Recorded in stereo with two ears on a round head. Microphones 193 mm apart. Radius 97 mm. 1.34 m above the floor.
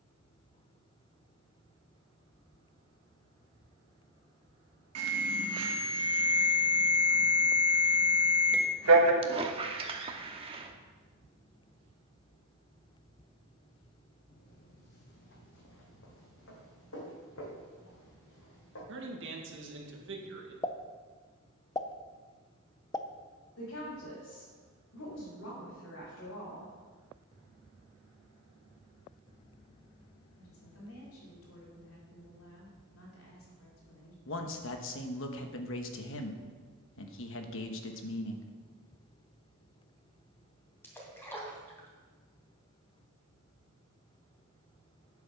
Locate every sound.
5.0 s an alarm: 80° right, 1.5 m
9.2 s a squeak: 25° right (ahead or behind), 0.9 m
14.3 s footsteps: 45° left (ahead or behind), 3 m; by 18.8 s 60° left (ahead or behind), 5.5 m
18.9 s a man speaking: 60° right (ahead or behind), 2 m
20.6 s a pop: 20° left (ahead or behind), 0.6 m
23.6 s a woman speaking: 70° left (ahead or behind), 5 m
30.4 s a woman speaking: 70° left (ahead or behind), 3 m
34.2 s a man speaking: 60° left (ahead or behind), 1.2 m
40.8 s a splash: 10° left (ahead or behind), 2.5 m